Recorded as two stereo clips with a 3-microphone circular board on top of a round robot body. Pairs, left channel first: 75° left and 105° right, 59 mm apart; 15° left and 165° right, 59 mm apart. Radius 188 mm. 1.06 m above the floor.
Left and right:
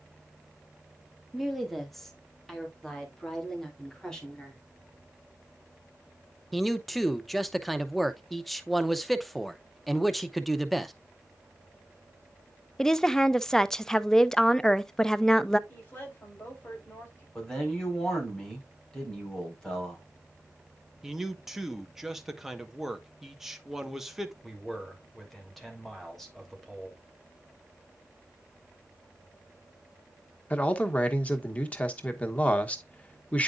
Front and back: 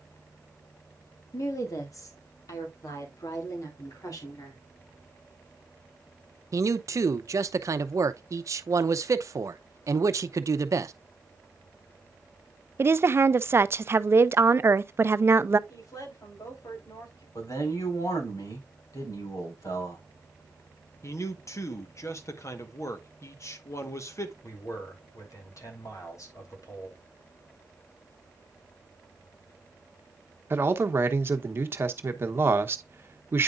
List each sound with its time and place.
1.3 s a woman speaking: 15° right, 1.9 m; by 4.6 s 5° right, 3.5 m
6.5 s a man speaking: 165° left, 0.7 m
12.8 s a woman speaking: 155° left, 0.7 m
15.7 s a woman speaking: 15° left, 5 m
17.4 s a man speaking: straight ahead, 5 m
21.0 s a man speaking: 20° right, 1.4 m
24.4 s a man speaking: 10° right, 3 m
30.5 s a man speaking: 145° left, 1.0 m